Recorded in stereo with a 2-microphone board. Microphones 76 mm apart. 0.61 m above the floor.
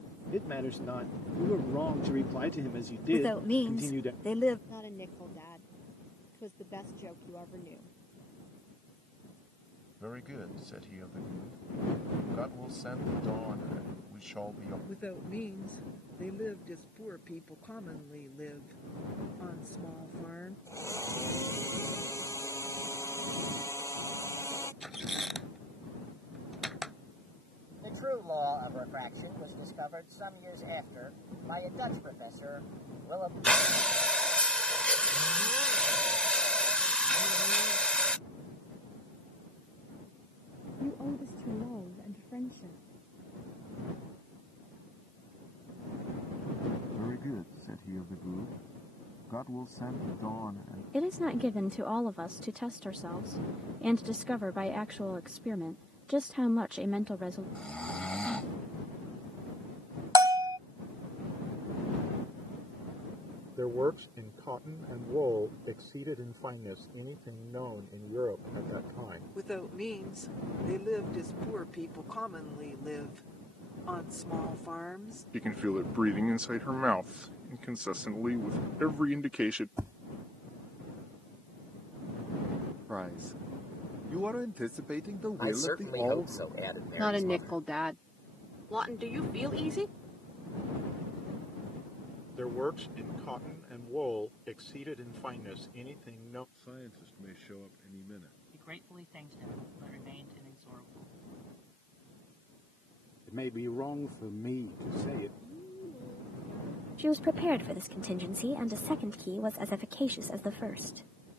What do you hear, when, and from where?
0.3 s a man speaking: 30° left (ahead or behind)
3.1 s a woman speaking: 20° left (ahead or behind)
4.7 s a woman speaking: 35° left (ahead or behind)
10.0 s a man speaking: 5° right (ahead or behind)
14.9 s a woman speaking: 20° left (ahead or behind)
20.7 s a blender: 40° left (ahead or behind)
24.8 s a squeak: centre (ahead or behind)
27.8 s a man speaking: 50° right (ahead or behind)
33.5 s breathing: 15° left (ahead or behind)
40.8 s a woman speaking: 30° left (ahead or behind)
47.0 s a man speaking: 40° left (ahead or behind)
50.9 s a woman speaking: 15° right (ahead or behind)
57.5 s snoring: 15° left (ahead or behind)
60.1 s a bell: 65° right (ahead or behind)
63.6 s a man speaking: 60° right (ahead or behind)
69.3 s a woman speaking: 5° left (ahead or behind)
75.3 s a man speaking: 15° right (ahead or behind)
79.8 s tapping: 35° right (ahead or behind)
82.9 s a man speaking: 20° right (ahead or behind)
85.4 s a man speaking: 50° left (ahead or behind)
87.0 s a woman speaking: 15° right (ahead or behind)
88.7 s a woman speaking: 10° right (ahead or behind)
92.4 s a man speaking: 10° left (ahead or behind)
96.5 s a man speaking: 10° left (ahead or behind)
98.5 s a man speaking: 15° right (ahead or behind)
103.3 s a man speaking: 50° left (ahead or behind)
105.4 s a woman speaking: 85° left
107.0 s a woman speaking: 25° right (ahead or behind)